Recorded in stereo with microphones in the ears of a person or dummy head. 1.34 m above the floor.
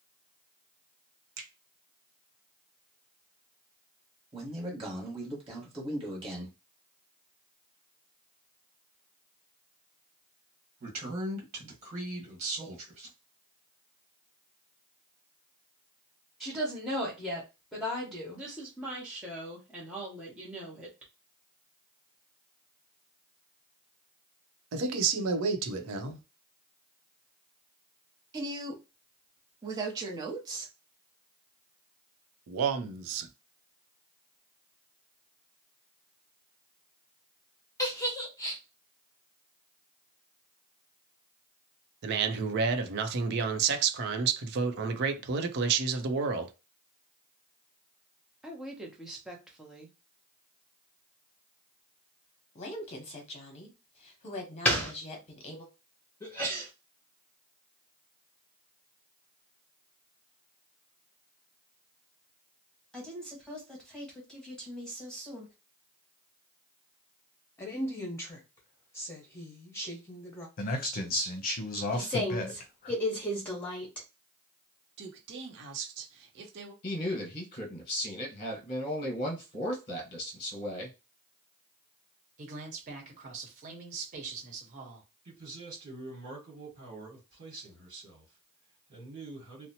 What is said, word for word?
When they were gone, we looked out of the window again. Returned to the creed of soldiers. She doesn't know it yet, but I do. This is my show, and I'll let you know it. I think I see my way to it now. Can you, without your notes? Wands. The man who read of nothing beyond sex crimes could vote on the great political issues of the world. I waited respectfully. Lambkin, said Johnny, who had not as yet been able... I didn't suppose that fate would give you to me so soon. An Indian trick, said he, shaking the drop. The next instant, she was off the bed. It is his delight. Duke Ding asked if there were... He knew that he couldn't have seen it had it been only one-fourth that distance away. He glanced back across the flaming spaciousness of hall. She possessed a remarkable power of placing herself, and knew how to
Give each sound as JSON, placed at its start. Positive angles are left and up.
{"t": 1.4, "sound": "a finger snap", "side_deg": -65, "distance_m": 0.9}
{"t": 4.3, "sound": "a man speaking", "side_deg": -30, "distance_m": 1.3}
{"t": 10.8, "sound": "a man speaking", "side_deg": -35, "distance_m": 1.4}
{"t": 16.4, "sound": "a woman speaking", "side_deg": 0, "distance_m": 0.9}
{"t": 18.4, "sound": "a woman speaking", "side_deg": -5, "distance_m": 0.7}
{"t": 24.7, "sound": "a man speaking", "side_deg": -80, "distance_m": 0.8}
{"t": 28.3, "sound": "a woman speaking", "side_deg": -20, "distance_m": 0.7}
{"t": 32.5, "sound": "a man speaking", "side_deg": -75, "distance_m": 0.6}
{"t": 37.8, "sound": "a giggle", "side_deg": 15, "distance_m": 0.7}
{"t": 42.0, "sound": "a man speaking", "side_deg": -55, "distance_m": 0.6}
{"t": 48.4, "sound": "a woman speaking", "side_deg": 0, "distance_m": 0.7}
{"t": 52.5, "sound": "a woman speaking", "side_deg": 35, "distance_m": 1.0}
{"t": 54.6, "sound": "a thud", "side_deg": 10, "distance_m": 0.7}
{"t": 56.2, "sound": "a sneeze", "side_deg": 20, "distance_m": 1.2}
{"t": 62.9, "sound": "a woman speaking", "side_deg": 5, "distance_m": 1.3}
{"t": 67.6, "sound": "a woman speaking", "side_deg": 15, "distance_m": 0.9}
{"t": 70.6, "sound": "a man speaking", "side_deg": 45, "distance_m": 0.7}
{"t": 71.9, "sound": "a woman speaking", "side_deg": 5, "distance_m": 0.9}
{"t": 75.0, "sound": "a woman speaking", "side_deg": -60, "distance_m": 0.7}
{"t": 76.8, "sound": "a man speaking", "side_deg": 35, "distance_m": 1.2}
{"t": 82.4, "sound": "a man speaking", "side_deg": -40, "distance_m": 1.1}
{"t": 85.2, "sound": "a man speaking", "side_deg": -45, "distance_m": 1.3}